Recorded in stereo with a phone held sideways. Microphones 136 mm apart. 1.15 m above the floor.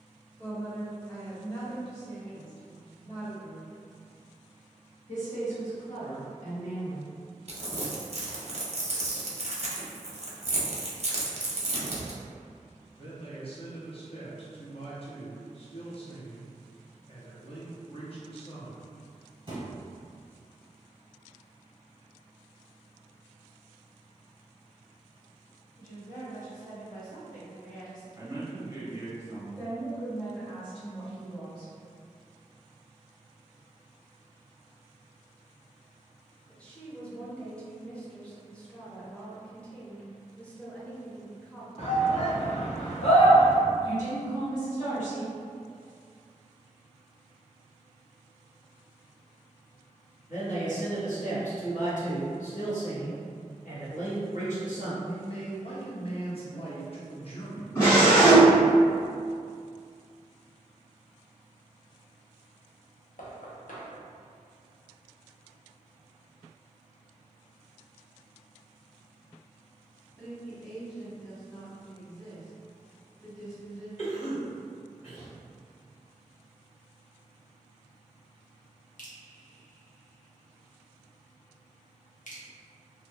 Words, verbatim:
Well, Mother, I have nothing to say against him. Not a word. His face was clever and manly. Then they ascended the steps two by two, still singing, and at length reached the summit. Which was very much excited by something, Henrietta. I mentioned to you some. Then the good man asked him what he was. She was one day to be mistress of the Strada, and all it contained was still anything to be called. You didn't call Missus Darcy? Then they ascended the steps two by two, still singing, and at length reached the summit. May like a man's life to a journey. If the agent does not exist, the disposition.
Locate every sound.
0.4 s a woman speaking: 25° left (ahead or behind), 1.3 m
5.1 s a woman speaking: 60° left (ahead or behind), 1.0 m
7.5 s crumpling: 50° right (ahead or behind), 0.6 m
13.0 s a man speaking: 45° left (ahead or behind), 0.7 m
19.5 s a thud: 35° right (ahead or behind), 1.0 m
25.8 s a woman speaking: 85° left, 1.4 m
28.2 s a man speaking: 25° right (ahead or behind), 0.8 m
29.6 s a woman speaking: 40° left (ahead or behind), 1.2 m
36.5 s a woman speaking: 10° left (ahead or behind), 0.6 m
41.8 s a shout: 55° left (ahead or behind), 0.7 m
43.8 s a woman speaking: 70° left (ahead or behind), 1.8 m
50.3 s a man speaking: 70° left (ahead or behind), 1.1 m
55.0 s a man speaking: 45° left (ahead or behind), 0.8 m
57.8 s a scream: 25° left (ahead or behind), 1.1 m
63.2 s knocking: 80° left, 0.5 m
70.2 s a woman speaking: 25° left (ahead or behind), 1.1 m
74.0 s a cough: 45° left (ahead or behind), 1.1 m
79.0 s dripping: 75° left (ahead or behind), 0.6 m